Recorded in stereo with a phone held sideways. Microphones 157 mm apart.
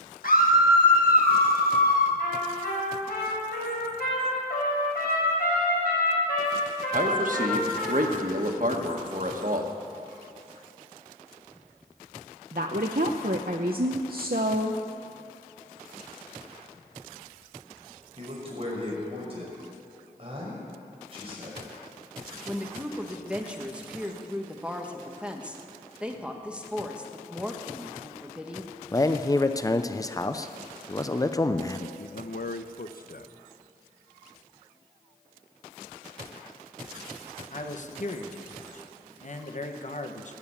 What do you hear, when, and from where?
0.2 s a scream: 65° left (ahead or behind), 1.5 m
2.2 s a trumpet: 85° left, 5 m
6.9 s a man speaking: 60° right (ahead or behind), 1.5 m
12.5 s a woman speaking: 70° right (ahead or behind), 0.7 m
18.2 s a man speaking: 35° right (ahead or behind), 5.5 m
22.4 s a woman speaking: 5° right (ahead or behind), 1.4 m
28.9 s a man speaking: 20° left (ahead or behind), 0.5 m
32.0 s a man speaking: 65° left (ahead or behind), 0.7 m
37.5 s a man speaking: 50° left (ahead or behind), 1.1 m